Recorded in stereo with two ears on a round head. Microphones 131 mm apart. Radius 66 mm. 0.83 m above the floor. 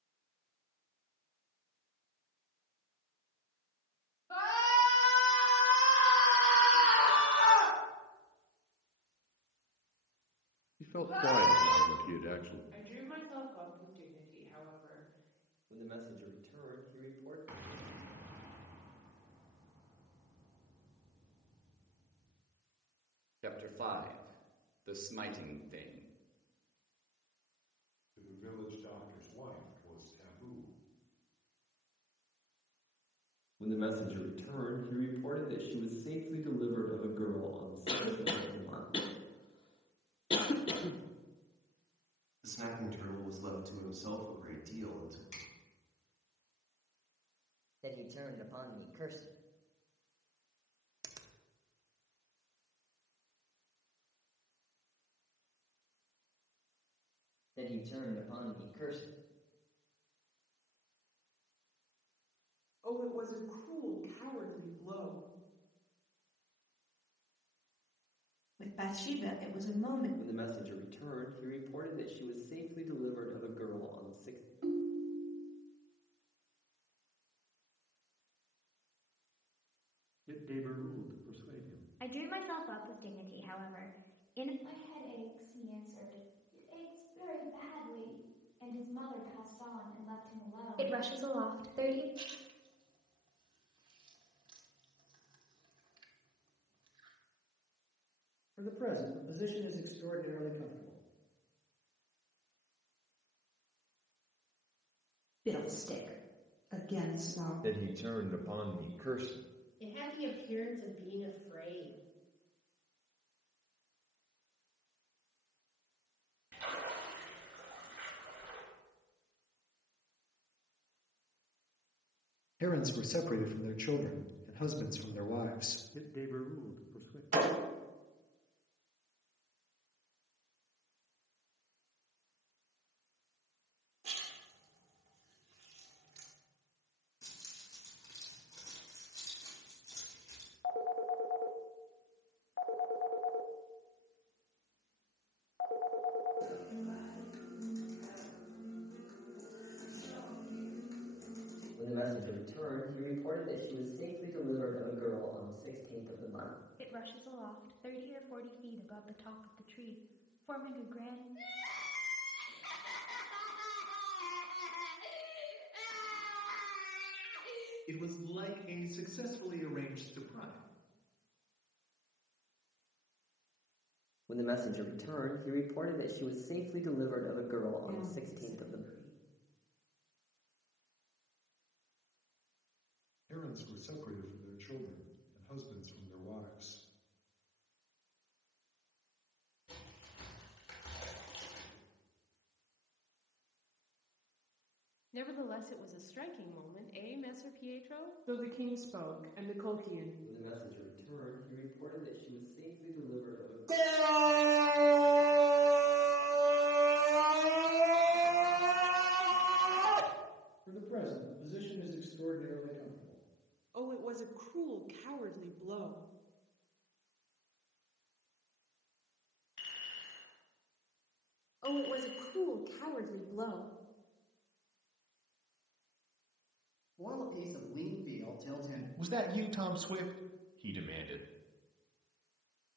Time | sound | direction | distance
4.3 | a shout | 25° left (ahead or behind) | 2 m
10.8 | a man speaking | 60° left (ahead or behind) | 0.6 m
12.7 | a woman speaking | 15° left (ahead or behind) | 3 m
15.7 | a man speaking | 50° right (ahead or behind) | 1.2 m
17.5 | an explosion | 15° right (ahead or behind) | 2 m
23.4 | a man speaking | 65° right (ahead or behind) | 0.8 m
28.2 | a man speaking | 70° left (ahead or behind) | 3 m
33.6 | a man speaking | 40° left (ahead or behind) | 1.3 m
37.9 | a cough | 35° left (ahead or behind) | 0.7 m
42.4 | a man speaking | 50° right (ahead or behind) | 1.8 m
45.3 | a finger snap | 65° left (ahead or behind) | 3.5 m
47.8 | a man speaking | 20° right (ahead or behind) | 0.6 m
51.0 | a finger snap | 25° right (ahead or behind) | 0.5 m
57.6 | a man speaking | 25° left (ahead or behind) | 1.1 m
62.8 | a woman speaking | 25° left (ahead or behind) | 1.9 m
68.6 | a woman speaking | 55° left (ahead or behind) | 1.3 m
70.2 | a man speaking | 55° left (ahead or behind) | 0.9 m
74.6 | a ringtone | 55° right (ahead or behind) | 0.6 m
80.3 | a man speaking | 10° right (ahead or behind) | 1.1 m
82.0 | a woman speaking | 10° left (ahead or behind) | 1.0 m
84.6 | a woman speaking | 45° left (ahead or behind) | 3.5 m
90.8 | a woman speaking | 25° right (ahead or behind) | 0.7 m
92.2 | a splash | 30° right (ahead or behind) | 0.8 m
98.6 | a man speaking | 20° left (ahead or behind) | 1.3 m
105.5 | a woman speaking | 10° left (ahead or behind) | 1.1 m
107.6 | a man speaking | 10° right (ahead or behind) | 0.5 m
109.8 | a woman speaking | 50° left (ahead or behind) | 1.3 m
116.5 | a splash | 15° right (ahead or behind) | 3 m
122.6 | a man speaking | 65° left (ahead or behind) | 0.9 m
125.9 | a man speaking | 15° left (ahead or behind) | 0.6 m
127.3 | a thud | 60° right (ahead or behind) | 1.9 m
134.0 | a splash | 45° right (ahead or behind) | 1.6 m
137.2 | keys jangling | 25° left (ahead or behind) | 3 m
140.6 | a phone ringing | 80° left | 0.6 m
146.4 | a guitar | 25° left (ahead or behind) | 2.0 m
151.8 | a man speaking | 30° left (ahead or behind) | 3.5 m
156.8 | a woman speaking | 15° left (ahead or behind) | 0.8 m
161.3 | crying | 75° left (ahead or behind) | 1.1 m
167.9 | a man speaking | 65° left (ahead or behind) | 1.9 m
174.3 | a man speaking | 25° left (ahead or behind) | 0.7 m
177.8 | a woman speaking | 15° left (ahead or behind) | 3.5 m
183.3 | a man speaking | 45° left (ahead or behind) | 1.4 m
189.7 | a crack | 45° left (ahead or behind) | 2.5 m
195.1 | a woman speaking | 50° left (ahead or behind) | 0.5 m
198.3 | a woman speaking | 20° right (ahead or behind) | 0.5 m
200.2 | a man speaking | 55° left (ahead or behind) | 2.5 m
203.7 | a shout | 25° right (ahead or behind) | 1.1 m
210.7 | a man speaking | 45° left (ahead or behind) | 1.0 m
213.7 | a woman speaking | 50° right (ahead or behind) | 0.6 m
219.6 | a clink | 60° left (ahead or behind) | 3 m
221.6 | a woman speaking | 25° left (ahead or behind) | 0.7 m
227.0 | a man speaking | 25° left (ahead or behind) | 1.1 m
229.0 | a man speaking | 30° right (ahead or behind) | 0.7 m